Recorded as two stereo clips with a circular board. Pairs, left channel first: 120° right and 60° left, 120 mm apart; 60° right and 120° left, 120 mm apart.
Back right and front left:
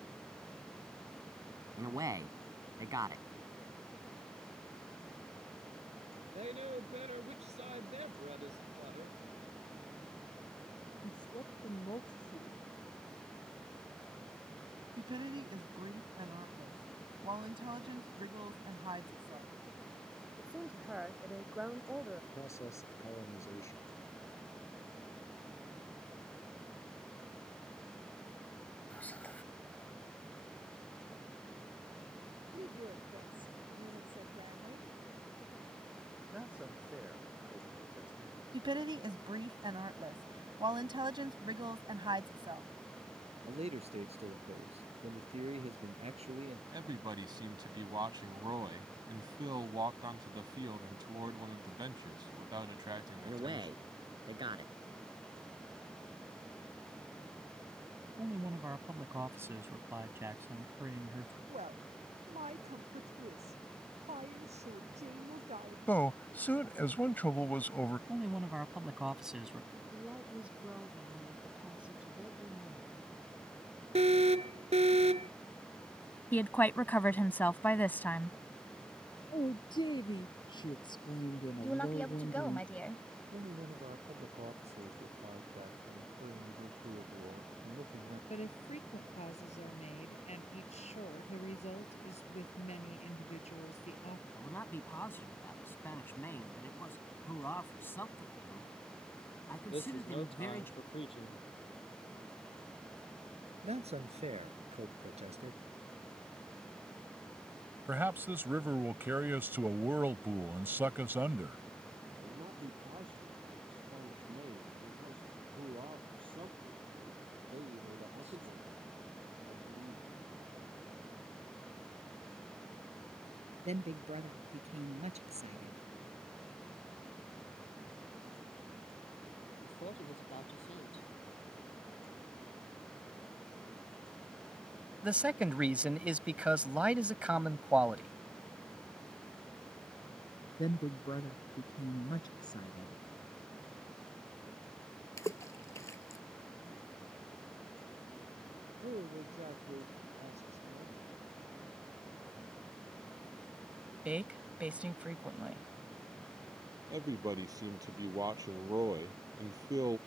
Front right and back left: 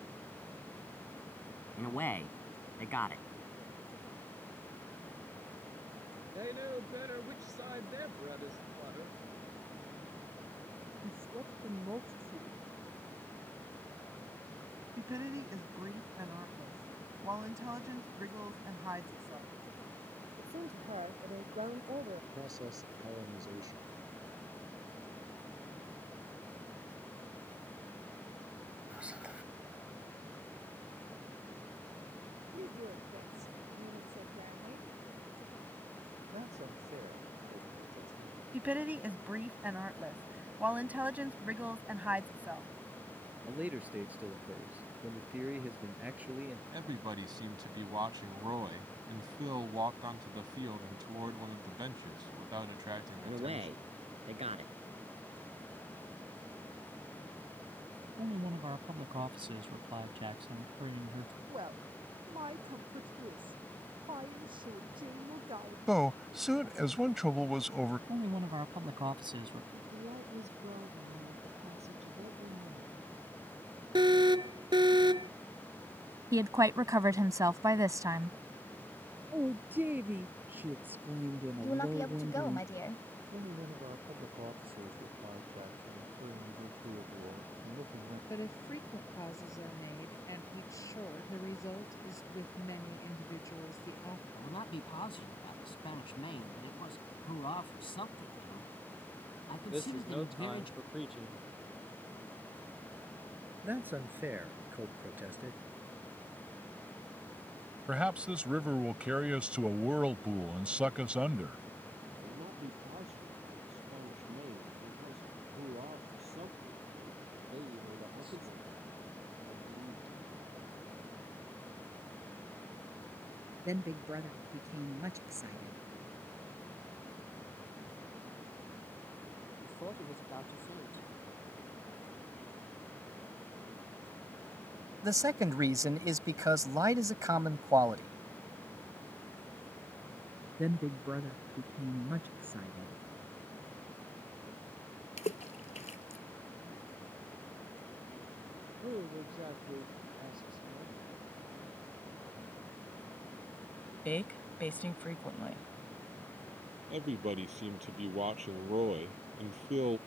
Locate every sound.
1.8 s a man speaking: 10° left
6.3 s a woman speaking: 60° left
11.0 s a woman speaking: 170° right
15.0 s a woman speaking: 70° left
20.4 s a woman speaking: 140° left
22.3 s a man speaking: 175° left
28.9 s whispering: 175° right
32.5 s a woman speaking: 105° left
36.3 s a man speaking: 140° left
38.5 s a woman speaking: 50° left
43.5 s a man speaking: 45° left
46.7 s a man speaking: 90° left
53.2 s a man speaking: 105° left
58.2 s a man speaking: 120° left
61.5 s a woman speaking: 75° left
65.9 s a man speaking: 160° right
68.1 s a man speaking: 145° left
69.7 s a woman speaking: 140° left
74.0 s an alarm: 75° left
76.3 s a woman speaking: 170° left
79.3 s a woman speaking: 165° right
81.6 s a woman speaking: 55° right
83.3 s a man speaking: 80° left
88.3 s a woman speaking: 120° right
94.3 s a man speaking: 55° right
99.7 s a man speaking: 155° right
103.6 s a man speaking: 50° left
107.9 s a man speaking: 65° left
112.2 s a man speaking: 100° left
117.5 s a man speaking: 80° left
123.7 s a woman speaking: 55° left
129.6 s a woman speaking: 130° right
135.0 s a man speaking: 125° left
140.6 s a woman speaking: 170° right
145.2 s a splash: 55° right
148.8 s a man speaking: 75° left
154.1 s a woman speaking: straight ahead
156.9 s a man speaking: 115° left